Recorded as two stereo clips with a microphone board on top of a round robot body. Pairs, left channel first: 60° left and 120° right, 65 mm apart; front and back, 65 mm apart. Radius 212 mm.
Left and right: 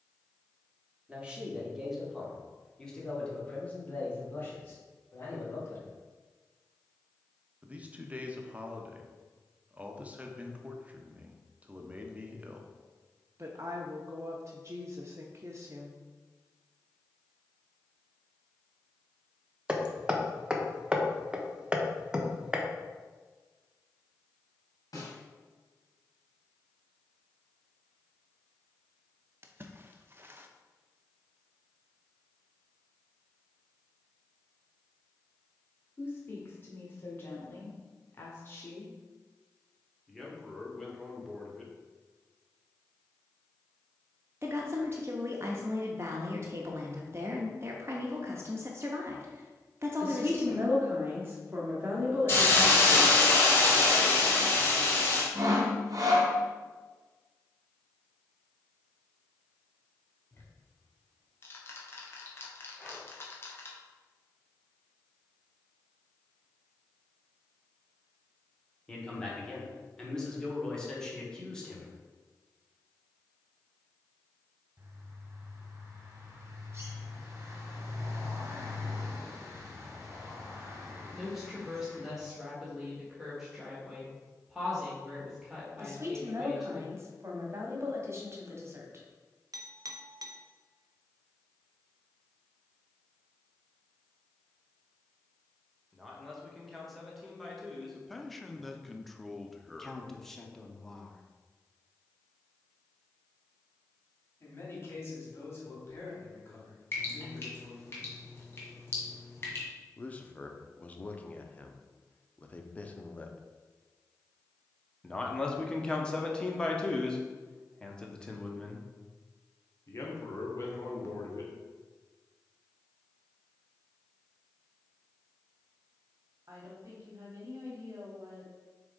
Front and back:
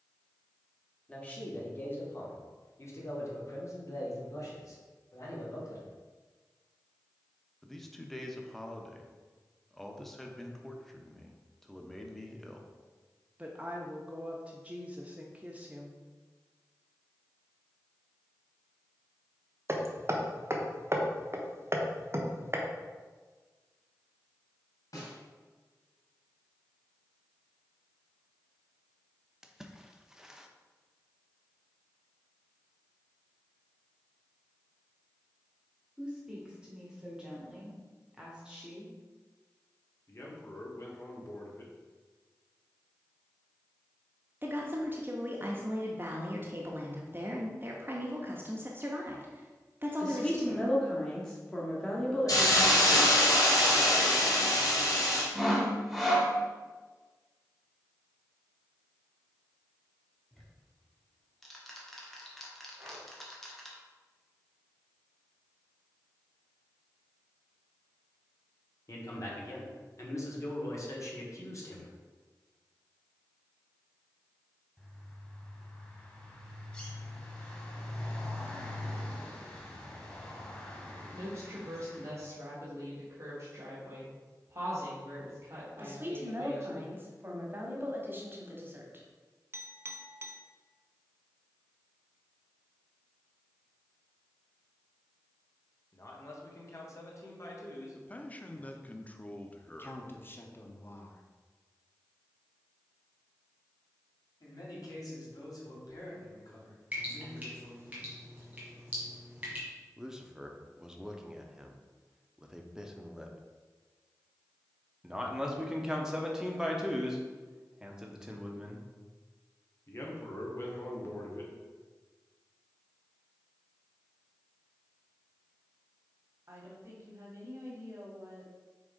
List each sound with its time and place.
1.1 s a man speaking: 60° right, 1.8 m; by 5.9 s 20° left, 3 m
7.6 s a man speaking: 80° right, 1.1 m
13.4 s a woman speaking: 120° right, 1.0 m
19.7 s hammering: 170° left, 1.1 m
24.9 s a snare drum: 30° left, 2.5 m
29.4 s a splash: 100° right, 0.9 m
36.0 s a woman speaking: 105° left, 1.6 m
40.1 s a man speaking: 25° right, 1.8 m
44.4 s a woman speaking: 140° right, 1.1 m
50.0 s a woman speaking: 75° right, 1.4 m
52.3 s a hiss: 10° left, 2.5 m
55.3 s sawing: 90° right, 1.2 m
60.3 s ticking: 85° left, 1.7 m
62.8 s breathing: 135° left, 2.5 m
68.9 s a man speaking: 20° right, 1.9 m
74.8 s a bird: 75° right, 1.8 m
81.1 s a woman speaking: 160° left, 1.8 m
85.8 s a woman speaking: 140° right, 1.8 m
89.5 s a clink: 135° right, 0.7 m
95.9 s a man speaking: 30° right, 1.7 m
98.0 s a man speaking: 25° right, 0.9 m
99.7 s a man speaking: 20° right, 1.1 m
104.4 s a man speaking: 10° left, 3 m
106.9 s dripping: 115° left, 1.8 m
110.0 s a man speaking: 105° left, 1.0 m
115.0 s a man speaking: 115° left, 1.2 m
119.9 s a man speaking: 35° left, 1.8 m
126.5 s a woman speaking: 150° right, 1.6 m